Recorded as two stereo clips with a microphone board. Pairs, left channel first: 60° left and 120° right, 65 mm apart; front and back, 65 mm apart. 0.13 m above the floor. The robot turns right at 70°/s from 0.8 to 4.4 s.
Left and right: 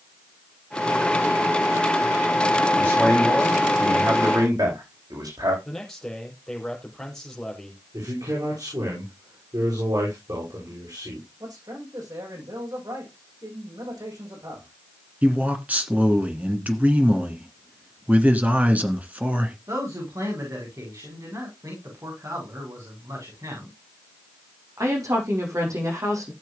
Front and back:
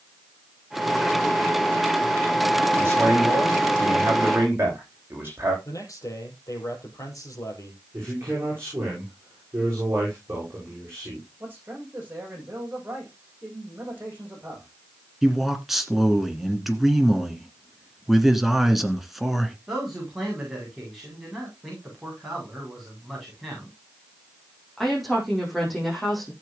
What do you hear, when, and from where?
2.8 s a man speaking: 120° left, 7 m; by 5.5 s 125° right, 7 m
5.7 s a man speaking: 25° right, 4.5 m
7.9 s a man speaking: 125° right, 8 m
11.4 s a man speaking: 120° right, 7.5 m
15.2 s a man speaking: 95° right, 1.7 m
19.7 s a man speaking: 95° right, 9.5 m
24.8 s a woman speaking: 90° right, 5 m